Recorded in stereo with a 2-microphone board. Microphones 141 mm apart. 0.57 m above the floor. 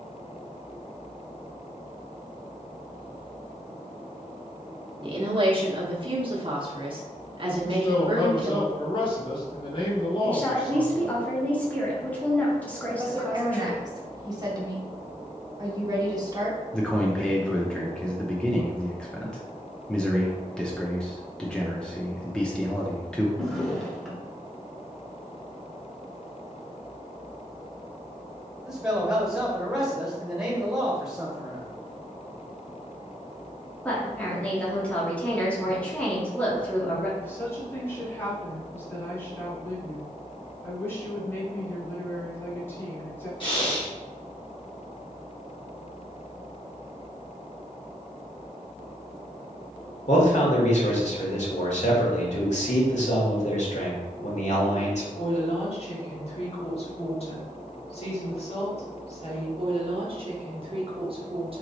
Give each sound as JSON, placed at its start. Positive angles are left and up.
{"t": 5.0, "sound": "a woman speaking", "side_deg": -40, "distance_m": 1.0}
{"t": 7.6, "sound": "a man speaking", "side_deg": 40, "distance_m": 1.4}
{"t": 10.2, "sound": "a woman speaking", "side_deg": 10, "distance_m": 1.1}
{"t": 12.9, "sound": "a woman speaking", "side_deg": -25, "distance_m": 1.4}
{"t": 16.7, "sound": "a man speaking", "side_deg": 5, "distance_m": 0.6}
{"t": 23.4, "sound": "a drawer", "side_deg": 5, "distance_m": 1.0}
{"t": 28.6, "sound": "a man speaking", "side_deg": -5, "distance_m": 2.0}
{"t": 33.9, "sound": "a woman speaking", "side_deg": 10, "distance_m": 1.3}
{"t": 37.2, "sound": "a woman speaking", "side_deg": 15, "distance_m": 1.8}
{"t": 43.4, "sound": "breathing", "side_deg": 35, "distance_m": 1.5}
{"t": 50.1, "sound": "a man speaking", "side_deg": 55, "distance_m": 1.4}
{"t": 55.2, "sound": "a woman speaking", "side_deg": 45, "distance_m": 1.4}
{"t": 59.6, "sound": "a woman speaking", "side_deg": -40, "distance_m": 1.1}